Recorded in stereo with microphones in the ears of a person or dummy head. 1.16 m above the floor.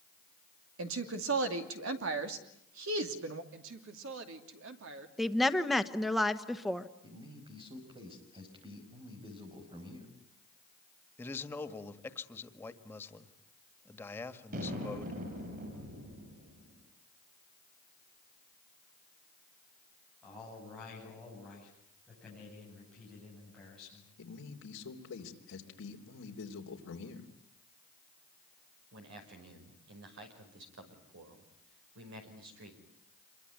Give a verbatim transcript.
And to consolidate two empires, he's been and to consolidate two empires. They've never met in their lives before. It may be so placed as to be only visible from here. It is an oval of exquisite white muslin, a diaphanous abode. All right, all right, the Canadian repeated in embarrassment. It may be so placed as to be only visible from here. One afternoon, in the height of this public quarrel, we met in the street.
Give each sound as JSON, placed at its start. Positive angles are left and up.
{"t": 0.8, "sound": "a woman speaking", "side_deg": -75, "distance_m": 2.5}
{"t": 3.5, "sound": "a woman speaking", "side_deg": -70, "distance_m": 2.5}
{"t": 5.2, "sound": "a woman speaking", "side_deg": 5, "distance_m": 1.3}
{"t": 7.0, "sound": "a man speaking", "side_deg": -35, "distance_m": 5.5}
{"t": 11.2, "sound": "a man speaking", "side_deg": 15, "distance_m": 1.8}
{"t": 14.5, "sound": "an explosion", "side_deg": -50, "distance_m": 9.0}
{"t": 20.2, "sound": "a man speaking", "side_deg": 0, "distance_m": 8.5}
{"t": 24.2, "sound": "a man speaking", "side_deg": 65, "distance_m": 3.0}
{"t": 28.9, "sound": "a man speaking", "side_deg": -75, "distance_m": 5.5}